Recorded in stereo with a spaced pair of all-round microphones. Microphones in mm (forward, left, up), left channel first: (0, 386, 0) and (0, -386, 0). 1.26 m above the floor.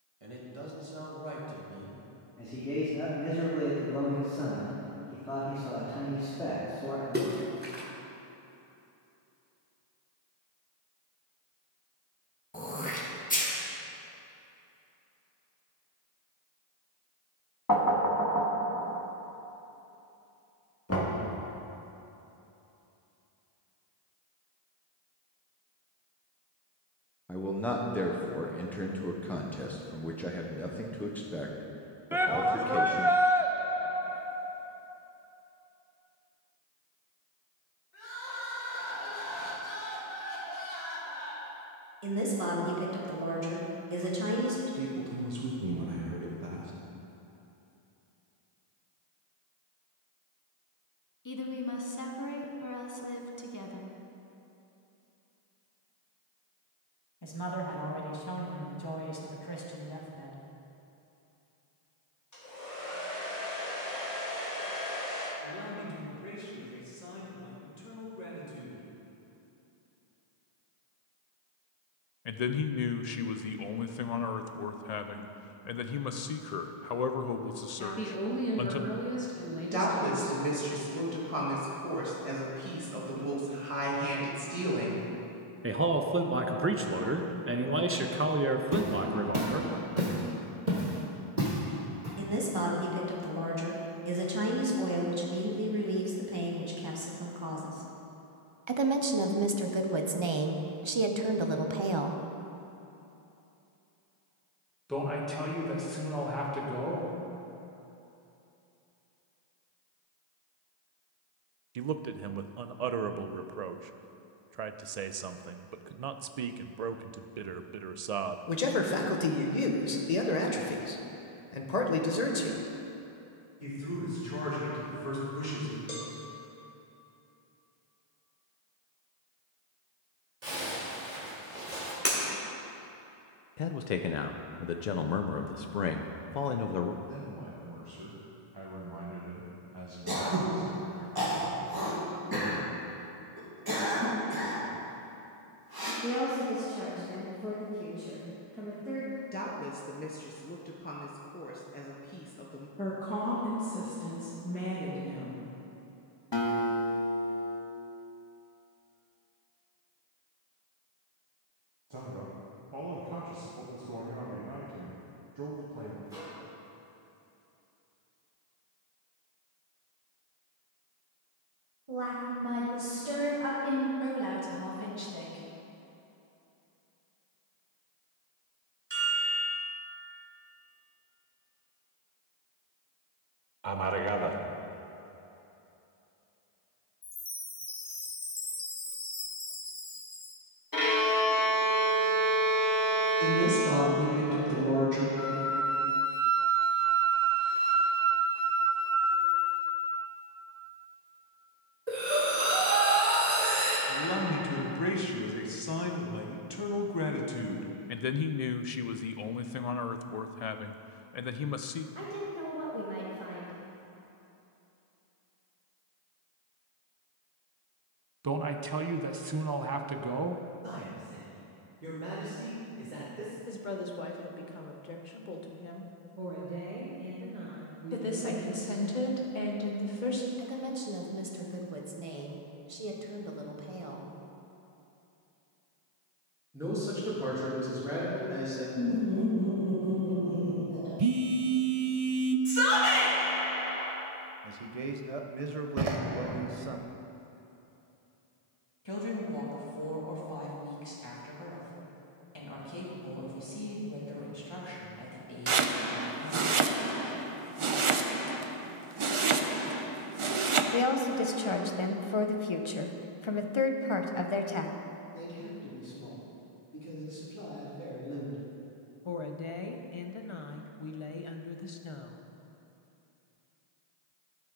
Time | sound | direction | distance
0.2 | a man speaking | 45° right (ahead or behind) | 1.9 m
2.4 | a man speaking | 5° left (ahead or behind) | 2 m
7.1 | a splash | 15° right (ahead or behind) | 1.2 m
12.5 | throat clearing | 10° left (ahead or behind) | 1.2 m
17.7 | knocking | 25° left (ahead or behind) | 1.1 m
20.9 | knocking | 20° left (ahead or behind) | 1.8 m
27.3 | a man speaking | centre (ahead or behind) | 0.7 m
32.1 | a shout | 5° right (ahead or behind) | 0.6 m
37.9 | crying | 65° left (ahead or behind) | 2.5 m
42.0 | a woman speaking | 55° right (ahead or behind) | 1.7 m
44.7 | a man speaking | 55° right (ahead or behind) | 1.0 m
51.2 | a woman speaking | 25° left (ahead or behind) | 0.9 m
57.2 | a man speaking | 30° left (ahead or behind) | 1.4 m
62.3 | a hair dryer | 20° left (ahead or behind) | 3.5 m
65.4 | a man speaking | 60° left (ahead or behind) | 2 m
72.2 | a man speaking | 60° left (ahead or behind) | 0.6 m
77.8 | a woman speaking | 10° left (ahead or behind) | 1.5 m
79.7 | a woman speaking | 45° right (ahead or behind) | 1.6 m
85.6 | a man speaking | 20° right (ahead or behind) | 0.5 m
88.7 | footsteps | 25° right (ahead or behind) | 2.0 m
92.2 | a woman speaking | 30° right (ahead or behind) | 1.4 m
98.7 | a woman speaking | 40° right (ahead or behind) | 0.6 m
104.9 | a man speaking | centre (ahead or behind) | 1.7 m
111.8 | a man speaking | 60° right (ahead or behind) | 0.5 m
118.5 | a man speaking | 60° left (ahead or behind) | 1.0 m
123.6 | a man speaking | 85° left | 3 m
125.9 | a cowbell | 60° left (ahead or behind) | 1.3 m
130.4 | a zipper | 65° right (ahead or behind) | 2.5 m
132.1 | breaking glass | 20° left (ahead or behind) | 1.9 m
133.6 | a man speaking | 70° left (ahead or behind) | 0.6 m
137.0 | a man speaking | 35° right (ahead or behind) | 1.0 m
140.1 | throat clearing | 30° right (ahead or behind) | 1.8 m
146.0 | a woman speaking | centre (ahead or behind) | 1.9 m
149.3 | a woman speaking | 15° left (ahead or behind) | 0.6 m
152.8 | a woman speaking | 10° left (ahead or behind) | 1.5 m
156.3 | a guitar | 35° left (ahead or behind) | 1.0 m
161.9 | a man speaking | 40° right (ahead or behind) | 1.0 m
166.1 | a microwave | 5° right (ahead or behind) | 3.5 m
171.9 | a woman speaking | 45° right (ahead or behind) | 1.1 m
174.0 | a woman speaking | 30° left (ahead or behind) | 1.7 m
178.9 | a chime | 15° right (ahead or behind) | 3 m
183.6 | a man speaking | 75° right (ahead or behind) | 0.9 m
187.0 | a chime | 55° left (ahead or behind) | 1.3 m
190.7 | a violin | 25° left (ahead or behind) | 1.9 m
193.2 | a woman speaking | 80° right | 2.5 m
195.2 | a flute | 55° left (ahead or behind) | 1.1 m
201.9 | breathing | 60° right (ahead or behind) | 1.6 m
203.9 | a man speaking | 35° left (ahead or behind) | 0.9 m
207.9 | a man speaking | 60° left (ahead or behind) | 0.5 m
211.9 | a woman speaking | 40° right (ahead or behind) | 1.3 m
218.2 | a man speaking | 35° right (ahead or behind) | 0.5 m
220.6 | a man speaking | 80° right | 1.4 m
223.5 | a woman speaking | 80° left | 1.1 m
226.2 | a woman speaking | 70° right (ahead or behind) | 1.2 m
227.9 | a woman speaking | 85° left | 1.3 m
230.4 | a woman speaking | 45° right (ahead or behind) | 1.1 m
236.5 | a man speaking | 5° right (ahead or behind) | 2.5 m
238.8 | laughter | 35° left (ahead or behind) | 3.5 m
241.0 | a phone buzzing | 55° right (ahead or behind) | 0.6 m
242.4 | a shout | 20° right (ahead or behind) | 3 m
244.4 | a man speaking | 55° right (ahead or behind) | 0.8 m
245.8 | a door slam | 50° right (ahead or behind) | 0.8 m
248.8 | a woman speaking | 35° left (ahead or behind) | 1.9 m
255.5 | chopping | 45° right (ahead or behind) | 0.6 m
260.7 | a woman speaking | 40° left (ahead or behind) | 0.7 m
265.1 | a man speaking | 25° left (ahead or behind) | 2 m
269.1 | a woman speaking | 45° left (ahead or behind) | 0.7 m